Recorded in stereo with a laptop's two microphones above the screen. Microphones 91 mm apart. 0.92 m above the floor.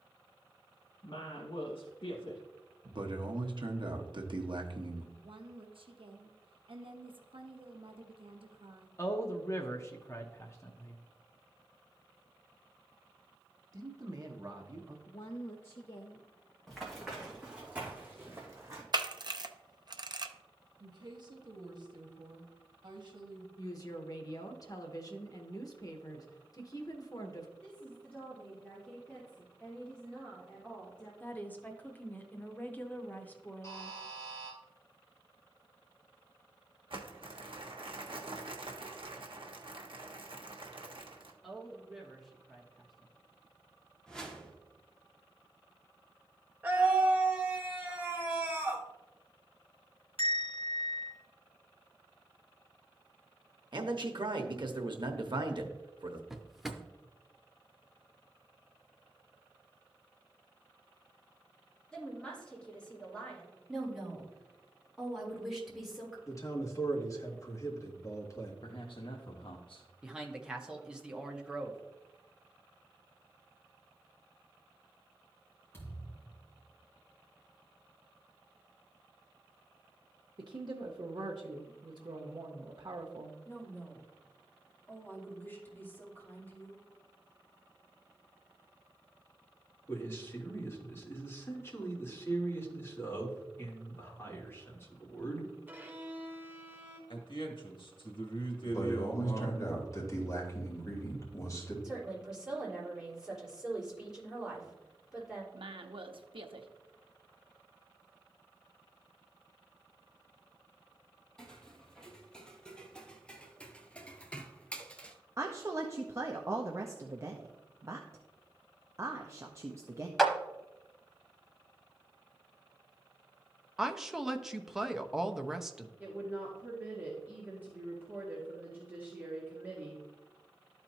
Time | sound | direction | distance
1.0 | a woman speaking | 70° left (ahead or behind) | 1.6 m
2.9 | a man speaking | 60° right (ahead or behind) | 1.0 m
5.2 | a woman speaking | 70° right (ahead or behind) | 1.0 m
9.0 | a man speaking | 35° left (ahead or behind) | 0.7 m
13.7 | a man speaking | 40° right (ahead or behind) | 1.2 m
15.1 | a woman speaking | 55° left (ahead or behind) | 0.6 m
16.7 | running footsteps | centre (ahead or behind) | 3 m
18.9 | a camera shutter | 55° right (ahead or behind) | 0.6 m
20.8 | a woman speaking | 55° right (ahead or behind) | 1.6 m
23.6 | a woman speaking | 45° left (ahead or behind) | 1.1 m
27.6 | a woman speaking | 10° left (ahead or behind) | 2.5 m
31.2 | a woman speaking | 20° left (ahead or behind) | 0.7 m
33.6 | a buzzer | 35° left (ahead or behind) | 2.5 m
36.9 | crumpling | 65° right (ahead or behind) | 1.2 m
41.4 | a man speaking | 5° right (ahead or behind) | 2.0 m
44.1 | a whoosh | 5° left (ahead or behind) | 1.7 m
46.6 | a scream | 20° right (ahead or behind) | 3 m
50.2 | a bell | 80° left | 2 m
53.7 | a man speaking | 55° right (ahead or behind) | 0.9 m
56.3 | a drawer | 5° right (ahead or behind) | 0.5 m
61.9 | a woman speaking | 10° left (ahead or behind) | 3.5 m
63.7 | a woman speaking | 5° right (ahead or behind) | 3 m
66.3 | a man speaking | 35° left (ahead or behind) | 1.7 m
68.6 | a man speaking | 60° left (ahead or behind) | 1.0 m
70.0 | a man speaking | 10° right (ahead or behind) | 1.3 m
75.7 | a thud | 25° left (ahead or behind) | 4 m
80.4 | a woman speaking | 55° right (ahead or behind) | 0.7 m
83.5 | a woman speaking | 20° left (ahead or behind) | 3 m
89.9 | a man speaking | 25° left (ahead or behind) | 3 m
95.7 | a violin | 20° right (ahead or behind) | 1.1 m
97.1 | a man speaking | 65° left (ahead or behind) | 1.7 m
98.6 | a man speaking | 35° left (ahead or behind) | 3 m
101.8 | a woman speaking | 10° right (ahead or behind) | 3.5 m
105.5 | a woman speaking | 70° right (ahead or behind) | 0.9 m
111.4 | footsteps | 5° left (ahead or behind) | 1.8 m
115.4 | a woman speaking | 35° right (ahead or behind) | 0.8 m
120.2 | a clap | centre (ahead or behind) | 0.8 m
123.8 | a woman speaking | 5° right (ahead or behind) | 0.7 m
126.0 | a woman speaking | 20° right (ahead or behind) | 1.9 m